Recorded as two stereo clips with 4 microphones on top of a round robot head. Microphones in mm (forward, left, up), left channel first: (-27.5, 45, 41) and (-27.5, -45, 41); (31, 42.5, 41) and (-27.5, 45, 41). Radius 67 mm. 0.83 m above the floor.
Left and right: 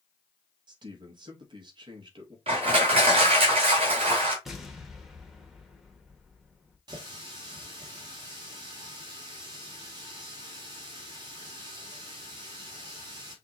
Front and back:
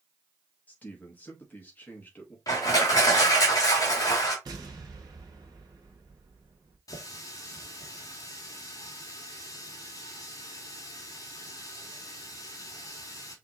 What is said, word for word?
Stephen's sympathies changed at once.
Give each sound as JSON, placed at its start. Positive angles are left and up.
{"t": 0.7, "sound": "a man speaking", "azimuth_deg": -65, "distance_m": 1.3}
{"t": 2.5, "sound": "crushing", "azimuth_deg": -50, "distance_m": 2.0}
{"t": 4.5, "sound": "an explosion", "azimuth_deg": -175, "distance_m": 1.2}
{"t": 6.9, "sound": "a running tap", "azimuth_deg": -40, "distance_m": 1.4}